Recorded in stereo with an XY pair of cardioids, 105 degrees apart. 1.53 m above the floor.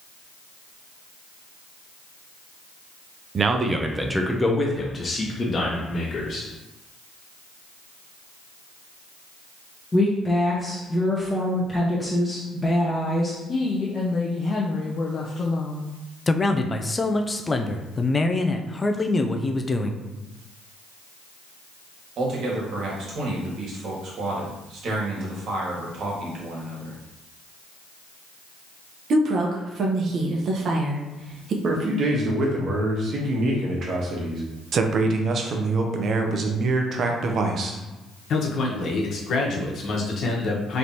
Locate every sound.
3.4 s a man speaking: 45° right, 0.6 m; by 6.5 s 40° left, 1.7 m
9.9 s a woman speaking: 10° left, 1.0 m
13.5 s a woman speaking: 45° left, 0.6 m
16.3 s a man speaking: 20° left, 0.5 m
22.2 s a man speaking: 60° right, 1.6 m
29.1 s a woman speaking: 60° right, 1.0 m
31.6 s a man speaking: 55° right, 1.4 m
34.7 s a man speaking: 55° right, 0.8 m
38.3 s a man speaking: 60° left, 1.3 m